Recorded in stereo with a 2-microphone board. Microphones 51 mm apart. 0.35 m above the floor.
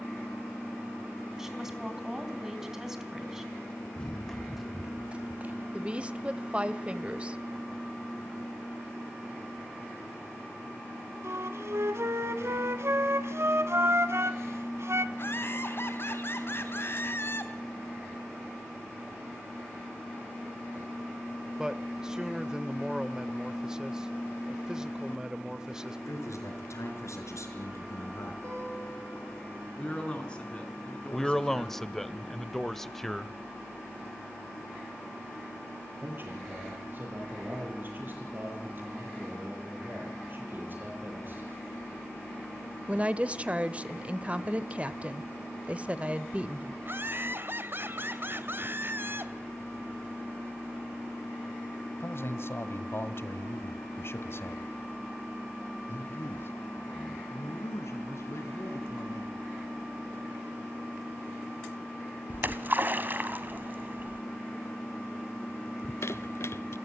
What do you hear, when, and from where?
1.4 s a woman speaking: 10° right (ahead or behind), 3.5 m
4.0 s running footsteps: 20° left (ahead or behind), 2 m; by 5.6 s 35° right (ahead or behind), 3 m
5.7 s a woman speaking: 25° right (ahead or behind), 1.2 m
11.2 s a flute: 65° right (ahead or behind), 1.1 m
15.2 s laughter: 50° left (ahead or behind), 3 m
21.6 s a man speaking: 15° right (ahead or behind), 1.0 m
26.1 s a man speaking: 70° left (ahead or behind), 5.5 m
28.4 s a guitar: 60° right (ahead or behind), 6 m
29.8 s a man speaking: 20° left (ahead or behind), 4.5 m
31.1 s a man speaking: 5° left (ahead or behind), 1.0 m
36.0 s a man speaking: 40° right (ahead or behind), 8 m
42.9 s a woman speaking: 30° right (ahead or behind), 0.9 m
46.9 s laughter: 50° right (ahead or behind), 1.5 m
52.0 s a man speaking: 55° left (ahead or behind), 1.8 m
55.9 s a man speaking: 50° left (ahead or behind), 2.5 m
57.3 s a man speaking: 65° left (ahead or behind), 4.5 m
62.3 s a splash: 40° right (ahead or behind), 1.3 m
65.8 s a squeak: 65° left (ahead or behind), 0.5 m